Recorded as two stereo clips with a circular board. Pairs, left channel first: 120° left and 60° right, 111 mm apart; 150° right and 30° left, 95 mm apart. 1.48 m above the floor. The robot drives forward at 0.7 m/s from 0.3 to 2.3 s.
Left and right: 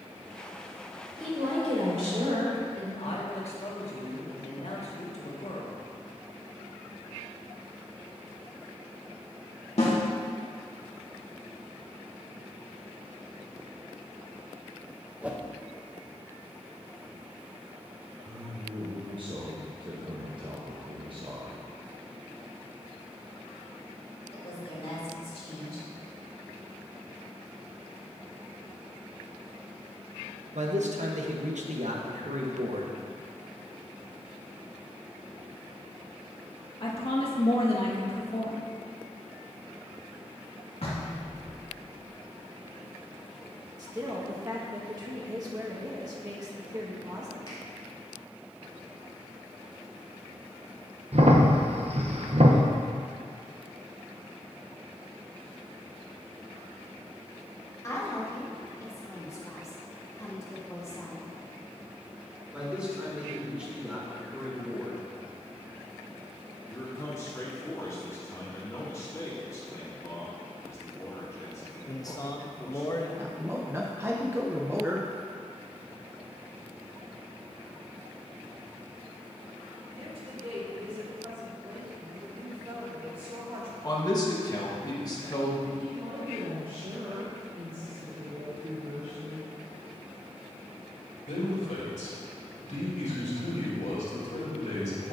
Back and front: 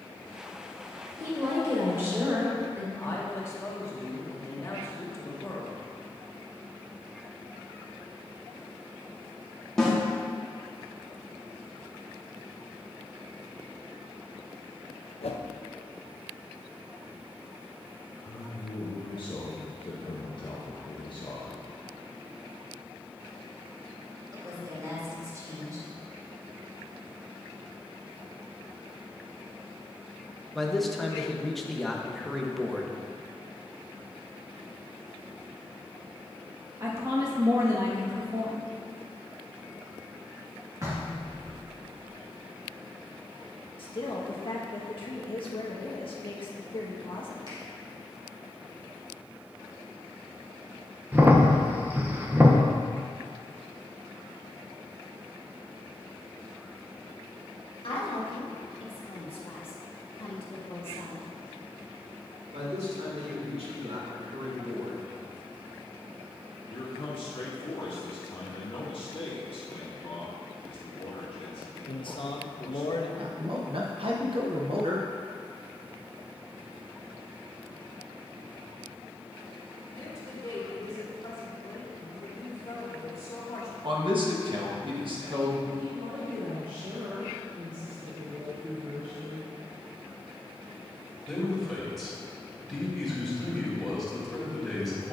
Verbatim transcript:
He'd like it, I'm sure. And I will expose you and announce you to the world. By this time, they had reached the yacht and hurried aboard. I promised more than I can perform. Still, the fact that the tree is where it is makes the theory possible. By this time, they had reached the yacht and hurried aboard. You're come straight for us this time, and no mistake, exclaimed Bob, as the water jets. And saw the Lord, remote enough, I can go remoter. Get to the gate, is it present lake? You fell in it so much. On this account, it is held. Then the fates, deep is whose duty it was to thread the days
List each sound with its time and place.
1.2 s a woman speaking: 30° right, 3 m; by 2.9 s 35° right, 2.5 m
3.0 s a man speaking: 150° left, 1.6 m
9.8 s a snare drum: 130° left, 1.6 m
15.2 s a whoosh: 140° right, 0.6 m
18.2 s a man speaking: 110° right, 1.0 m
24.3 s a woman speaking: 85° left, 3 m
30.6 s a man speaking: 60° right, 1.0 m
36.8 s a woman speaking: 85° left, 1.6 m
40.8 s knocking: 85° left, 1.9 m
43.8 s a woman speaking: 115° right, 1.4 m
47.5 s a finger snap: 65° left, 2.5 m
51.1 s a crack: 40° right, 0.8 m
57.8 s a woman speaking: 175° right, 1.4 m
62.5 s a man speaking: 20° left, 2.5 m
66.7 s a man speaking: 175° right, 1.5 m
71.9 s a man speaking: straight behind, 0.8 m
73.2 s a man speaking: 10° left, 0.7 m
79.9 s a woman speaking: 95° right, 3 m
83.8 s a man speaking: 65° left, 1.4 m
85.7 s a woman speaking: 15° right, 1.6 m
91.3 s a man speaking: 120° left, 3 m